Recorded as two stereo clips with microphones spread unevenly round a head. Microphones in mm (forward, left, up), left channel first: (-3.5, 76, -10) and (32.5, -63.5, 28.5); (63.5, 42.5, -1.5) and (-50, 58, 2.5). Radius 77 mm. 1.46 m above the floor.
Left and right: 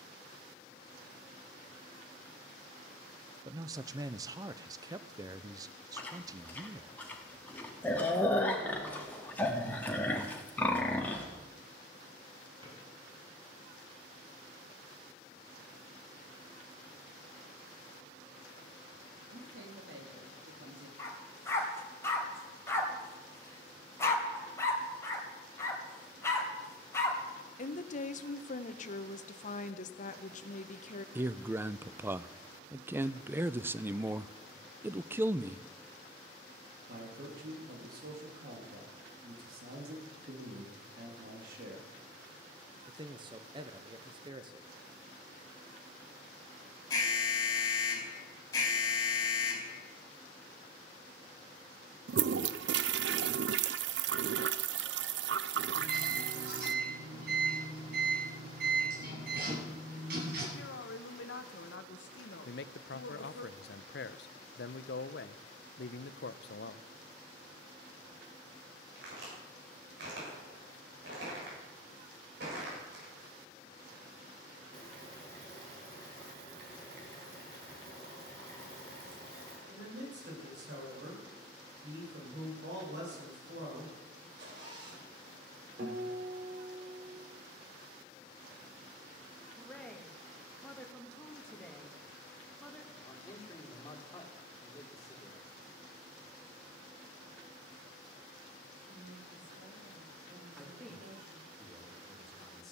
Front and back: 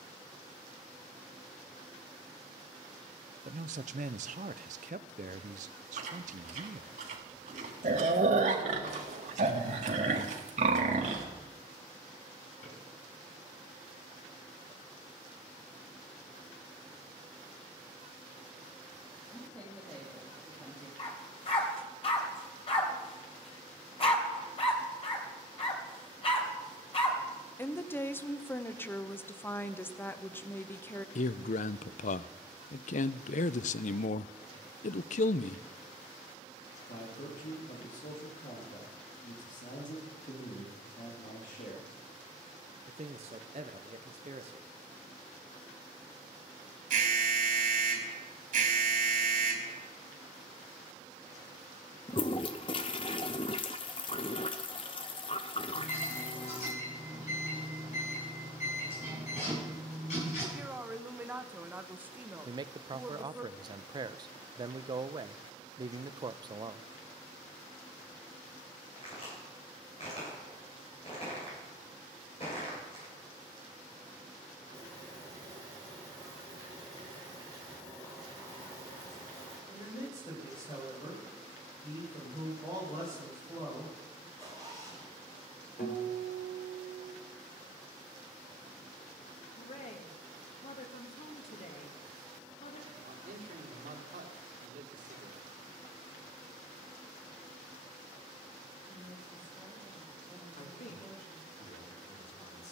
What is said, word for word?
But no such man as Hart has kept there these twenty years. In the days when furniture was defined as that which may be carried... Dear Grandpapa, I can't bear this anymore. It'll kill me. By virtue of the social contract, you decide it to me and my share. The thing is so evidently a conspiracy. We make the proper offerings and prayers, then we go away, leaving the corpse alone. In the midst of this, however, he from whom all blessings flow, hooray! Mother comes home today. Mother, on entering the mud hut, I lit the cigarette. I think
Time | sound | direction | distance
3.5 | a man speaking | 145° right | 0.6 m
6.0 | chewing | 170° right | 1.6 m
12.6 | a drawer | 20° right | 7.5 m
19.3 | a man speaking | 90° right | 3 m
21.0 | a dog barking | 25° left | 3 m
27.6 | a woman speaking | 65° left | 1.0 m
31.1 | a man speaking | 10° right | 0.5 m
36.9 | a man speaking | 50° right | 2.5 m
42.9 | a man speaking | 140° right | 0.9 m
46.9 | an alarm | 175° left | 4 m
52.1 | a toilet flushing | 70° right | 0.5 m
55.7 | a microwave | 60° right | 9.5 m
60.5 | a woman speaking | 100° left | 1.1 m
62.5 | a man speaking | 130° left | 0.6 m
69.0 | a crack | 65° right | 7.5 m
74.7 | boiling | 75° right | 4.5 m
79.7 | a man speaking | 70° right | 6.5 m
84.4 | a zipper | 80° right | 4 m
85.8 | a guitar | 45° right | 3.5 m
89.6 | a woman speaking | 20° left | 2.5 m
93.0 | a man speaking | 175° left | 3.5 m
98.9 | a woman speaking | 95° right | 6 m
100.6 | a man speaking | 15° left | 3 m